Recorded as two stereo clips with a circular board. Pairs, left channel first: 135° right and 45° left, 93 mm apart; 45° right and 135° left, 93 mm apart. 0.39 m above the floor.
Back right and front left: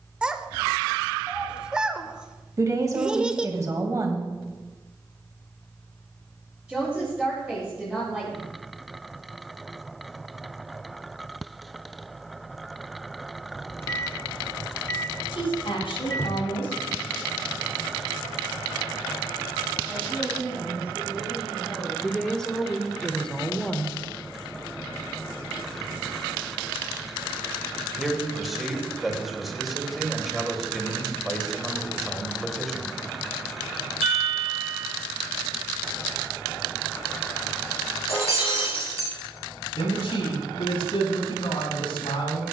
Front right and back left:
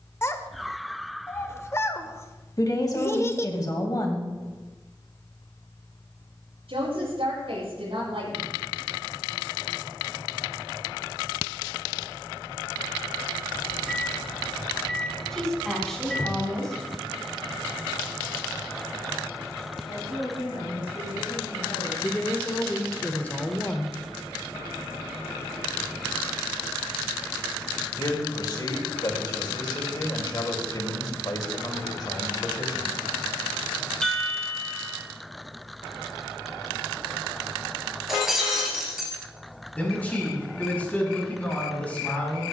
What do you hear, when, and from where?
0.2 s a child speaking: 25° right, 0.7 m
2.6 s a woman speaking: 5° right, 1.7 m
6.7 s a woman speaking: 130° left, 5.5 m
13.6 s a microwave: 120° right, 0.9 m
15.3 s a woman speaking: 130° right, 4 m
19.9 s a woman speaking: 35° right, 6 m
22.0 s a woman speaking: 70° right, 1.0 m
28.0 s a man speaking: 45° right, 1.7 m
34.0 s a chime: 35° left, 2.5 m
38.1 s breaking glass: 140° right, 3 m
39.8 s a man speaking: 120° right, 5 m